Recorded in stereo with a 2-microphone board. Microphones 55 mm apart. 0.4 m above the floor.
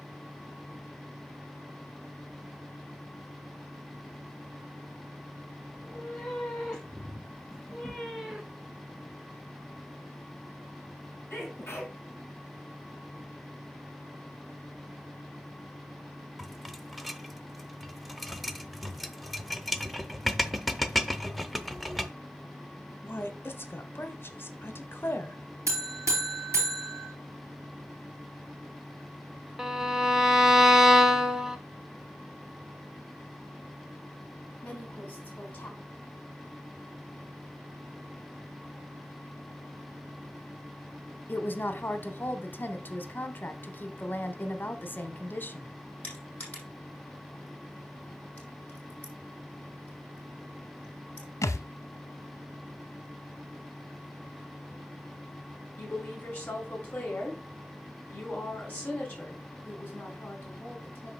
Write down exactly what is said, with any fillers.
It's got branches, I declare. Many posts were attacked. It was not hard to hold the tenant to his contract to keep the land in about the same condition. You believe yourself a player? You are a senator. It was not hard to hold the tenant.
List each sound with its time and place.
5.8 s a cat meowing: 15° left (ahead or behind), 3.5 m; by 8.7 s 20° right (ahead or behind), 1.1 m
11.3 s a sneeze: 45° left (ahead or behind), 4.5 m
16.4 s a rattle: centre (ahead or behind), 0.6 m
23.0 s a woman speaking: 45° left (ahead or behind), 1.2 m
25.7 s a buzzer: 55° right (ahead or behind), 3.5 m
29.6 s a violin: 5° right (ahead or behind), 0.6 m
34.6 s a woman speaking: 25° left (ahead or behind), 3 m
41.3 s a woman speaking: 35° left (ahead or behind), 1.0 m
46.0 s crushing: 30° left (ahead or behind), 4.5 m
51.4 s a thud: 75° left (ahead or behind), 0.6 m
55.8 s a woman speaking: 30° left (ahead or behind), 4 m
59.6 s a woman speaking: 30° left (ahead or behind), 4 m